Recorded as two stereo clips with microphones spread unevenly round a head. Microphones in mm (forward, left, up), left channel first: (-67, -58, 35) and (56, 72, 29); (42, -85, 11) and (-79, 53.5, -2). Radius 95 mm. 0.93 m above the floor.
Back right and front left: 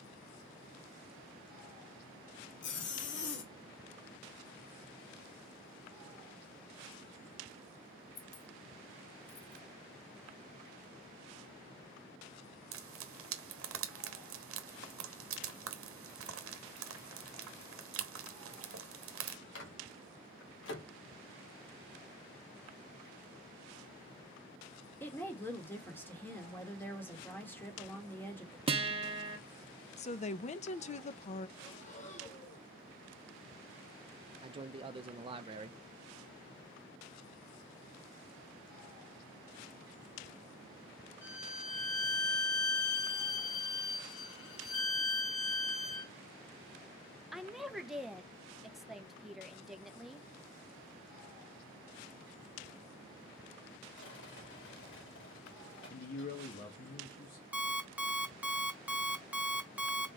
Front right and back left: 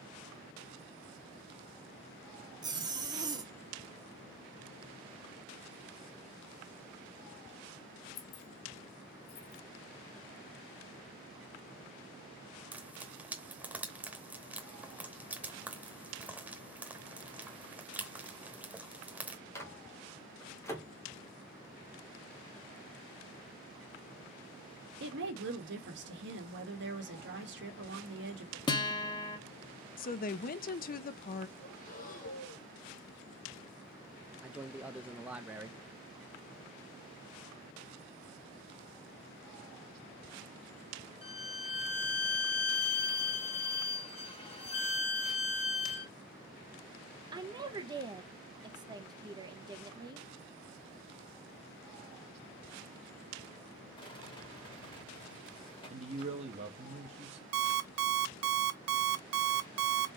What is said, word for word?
It made little difference to him whether there was a dry strip along the edge of it. So they went into the park. I joined the others in the library. I never did, exclaimed Peter indignantly. And do you really love movies?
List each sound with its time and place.
2.6 s a zipper: 160° right, 1.3 m
8.2 s keys jangling: 65° right, 0.8 m
12.7 s frying: 50° left, 0.9 m
19.6 s a microwave: 125° right, 1.7 m
25.0 s a woman speaking: 150° left, 1.6 m
28.7 s a guitar: 15° left, 0.9 m
30.0 s a woman speaking: 85° right, 0.5 m
31.6 s breathing: 90° right, 1.6 m
34.4 s a man speaking: 60° left, 0.6 m
41.2 s a violin: 105° right, 2 m
47.3 s a woman speaking: 130° left, 0.7 m
54.0 s a rattle: 115° right, 2.5 m
55.9 s a man speaking: 175° right, 1.0 m
57.5 s an alarm clock: 130° left, 1.0 m